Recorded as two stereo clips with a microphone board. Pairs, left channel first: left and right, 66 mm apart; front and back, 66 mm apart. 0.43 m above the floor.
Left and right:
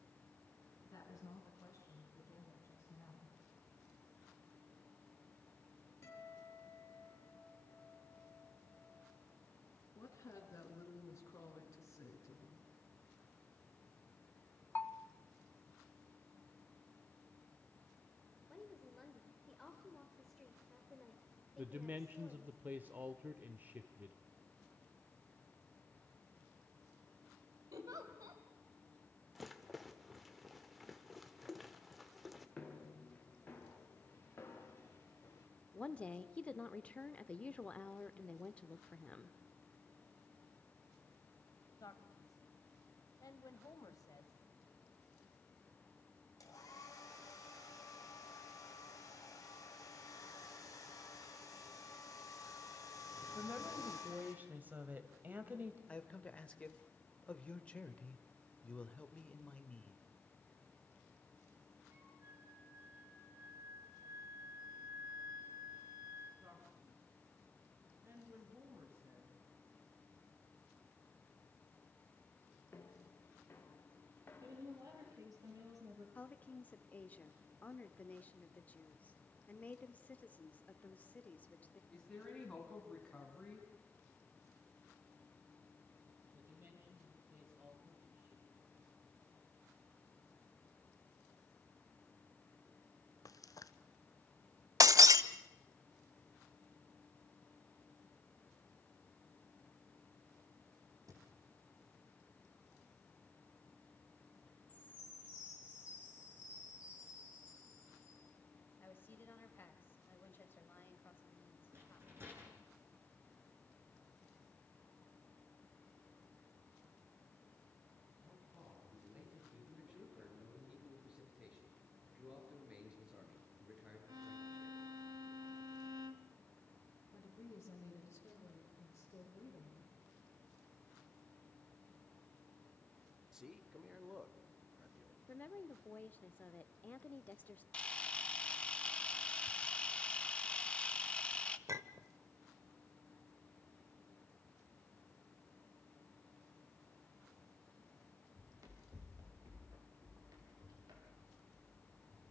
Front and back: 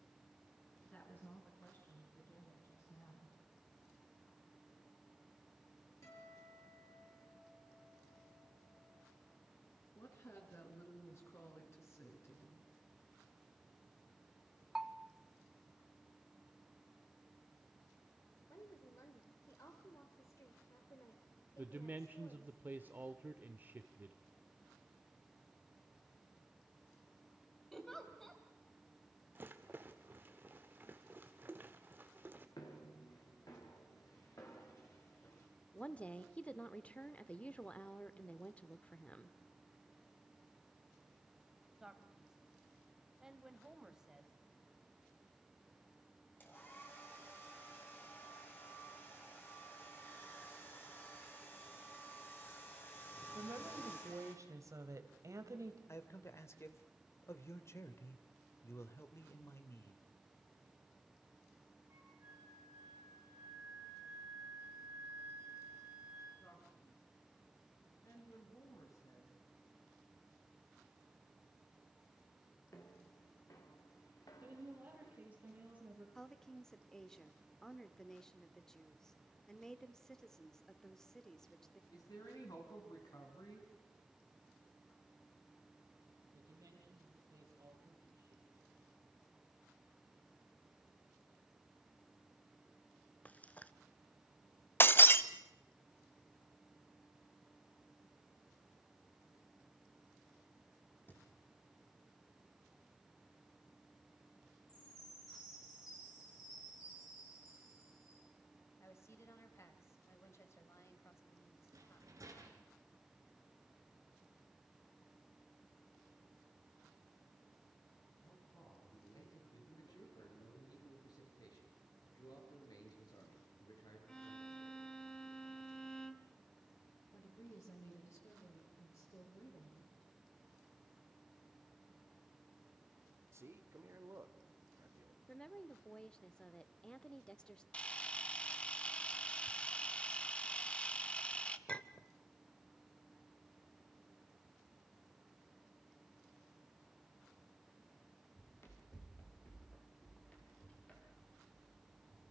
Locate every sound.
0.8 s a woman speaking: 65° left, 5 m; by 3.4 s 35° left, 3.5 m
6.0 s a guitar: 40° left, 7 m
9.9 s a woman speaking: 50° left, 5 m
14.8 s a bell: 105° left, 1.0 m
18.5 s a woman speaking: 5° left, 1.8 m
21.6 s a man speaking: 130° right, 0.9 m
27.7 s a giggle: 85° right, 2.5 m
29.4 s a rattle: 175° right, 1.4 m
32.6 s footsteps: 15° left, 4.5 m; by 35.5 s 40° left, 8 m
35.7 s a woman speaking: 45° left, 1.0 m
41.8 s a man speaking: 100° left, 2.5 m
46.4 s a hair dryer: 60° left, 4 m
53.4 s a woman speaking: 145° right, 2.5 m
55.9 s a man speaking: 25° left, 1.7 m
61.9 s a flute: 130° right, 7.5 m
66.4 s a man speaking: 40° right, 5 m
72.7 s footsteps: 40° left, 3.5 m; by 75.2 s 20° left, 2.5 m
74.4 s a woman speaking: 115° right, 8 m
76.2 s a woman speaking: 70° left, 1.4 m
81.9 s a woman speaking: 15° left, 4.5 m
86.3 s a man speaking: 140° right, 10 m
93.2 s frying: 65° left, 0.9 m
94.8 s breaking glass: 60° right, 0.9 m
101.1 s a thud: 60° right, 7 m
104.7 s a chime: 20° right, 7.5 m
108.8 s a woman speaking: 40° left, 2.5 m
111.7 s a rattle: 140° right, 5 m
118.2 s a man speaking: 25° right, 8.5 m
119.8 s a man speaking: 15° right, 6.5 m
124.1 s a violin: 80° right, 1.0 m
127.1 s a woman speaking: 45° left, 6.5 m
133.3 s a man speaking: 165° right, 1.4 m
135.3 s a woman speaking: 65° left, 0.8 m
137.7 s a camera shutter: 45° left, 0.8 m
141.7 s a clink: 70° right, 0.9 m
148.4 s running footsteps: 50° right, 4.5 m; by 152.2 s 80° right, 8.5 m